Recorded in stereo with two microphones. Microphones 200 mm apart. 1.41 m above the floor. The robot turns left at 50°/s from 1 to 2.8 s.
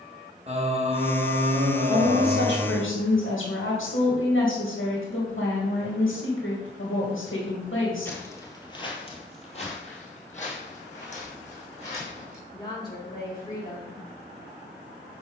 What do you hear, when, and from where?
0.5 s singing: 50° right, 0.8 m; by 2.9 s 140° right, 0.8 m
1.9 s a woman speaking: 145° left, 1.7 m; by 8.2 s 100° left, 1.7 m
8.1 s footsteps: 10° left (ahead or behind), 1.5 m; by 12.4 s 35° left (ahead or behind), 4 m
12.5 s a woman speaking: 20° left (ahead or behind), 3.5 m